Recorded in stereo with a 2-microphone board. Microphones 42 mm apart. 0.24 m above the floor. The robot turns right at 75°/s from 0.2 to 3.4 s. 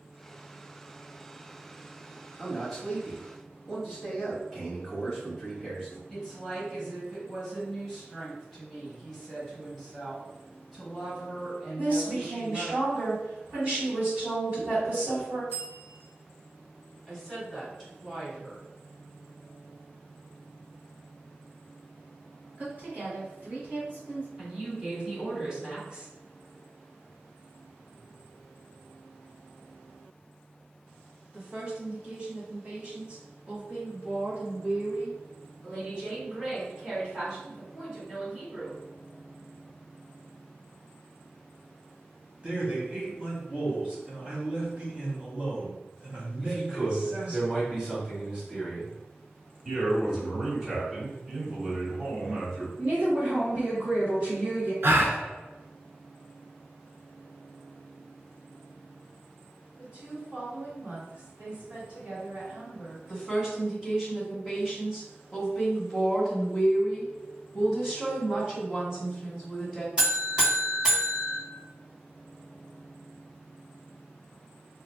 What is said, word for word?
I'm not sleepy. Want to stay up. Candy chorus from Tree Pearson. It's like as if it was a new strength to me, he said to himself, to love her and this became stronger when she was told that the sufferer. I said that to quiet her. Cook together three tablespoons. And you gave the orders, Max. The first indication of impatience, of being bored and weary. Lady Jane Grey carried fashion to the point of knowing Hebrew. There they ate like wolves, and I left the inn alone, and I made could, there might be something in his theory. Here was a Marine captain, invalided home after... Neither would home be agreeable to you yet. The two following months they spent together at Hamburg. The first indication of impatience, of being bored and weary, will destroy much of one's influence with a dead...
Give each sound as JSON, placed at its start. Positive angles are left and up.
{"t": 2.4, "sound": "a man speaking", "side_deg": 5, "distance_m": 1.0}
{"t": 6.1, "sound": "a woman speaking", "side_deg": -10, "distance_m": 1.9}
{"t": 11.8, "sound": "a woman speaking", "side_deg": -40, "distance_m": 1.9}
{"t": 15.5, "sound": "a bell", "side_deg": -55, "distance_m": 1.4}
{"t": 17.1, "sound": "a woman speaking", "side_deg": -5, "distance_m": 1.1}
{"t": 22.6, "sound": "a woman speaking", "side_deg": -45, "distance_m": 1.5}
{"t": 24.4, "sound": "a woman speaking", "side_deg": -25, "distance_m": 1.2}
{"t": 31.3, "sound": "a woman speaking", "side_deg": -40, "distance_m": 1.5}
{"t": 35.6, "sound": "a woman speaking", "side_deg": -30, "distance_m": 1.8}
{"t": 42.4, "sound": "a man speaking", "side_deg": -30, "distance_m": 1.1}
{"t": 46.4, "sound": "a man speaking", "side_deg": -20, "distance_m": 1.1}
{"t": 49.6, "sound": "a man speaking", "side_deg": -10, "distance_m": 1.6}
{"t": 52.8, "sound": "a woman speaking", "side_deg": -40, "distance_m": 1.5}
{"t": 54.8, "sound": "a gasp", "side_deg": -75, "distance_m": 0.6}
{"t": 59.8, "sound": "a woman speaking", "side_deg": -40, "distance_m": 2.0}
{"t": 63.1, "sound": "a woman speaking", "side_deg": -20, "distance_m": 1.6}
{"t": 70.0, "sound": "a buzzer", "side_deg": -20, "distance_m": 2.0}